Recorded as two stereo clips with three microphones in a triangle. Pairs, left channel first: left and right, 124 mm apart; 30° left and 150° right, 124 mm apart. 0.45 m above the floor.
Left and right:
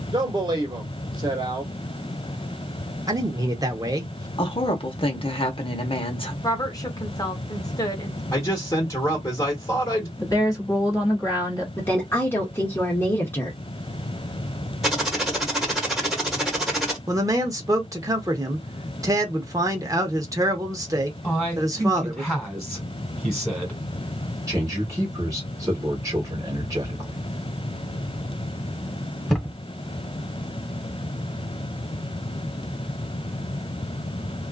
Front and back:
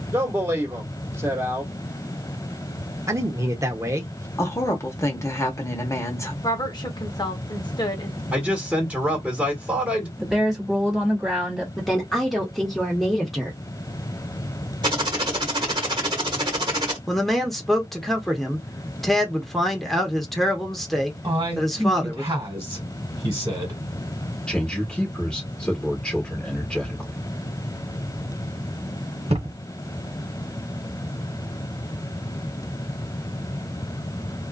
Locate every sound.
0.1 s a man speaking: 100° right, 1.4 m
3.1 s a man speaking: 110° right, 0.8 m
4.4 s a woman speaking: 85° left, 0.9 m
6.4 s a woman speaking: 50° left, 0.9 m
8.3 s a man speaking: 140° left, 1.2 m
10.2 s a woman speaking: 125° left, 1.6 m
11.8 s a woman speaking: 120° left, 1.2 m
14.8 s typing on a keyboard: 175° right, 1.3 m
17.1 s a man speaking: 55° right, 0.9 m
21.2 s a man speaking: 170° left, 1.6 m
24.5 s a man speaking: 45° right, 1.1 m
29.3 s a thud: straight behind, 1.1 m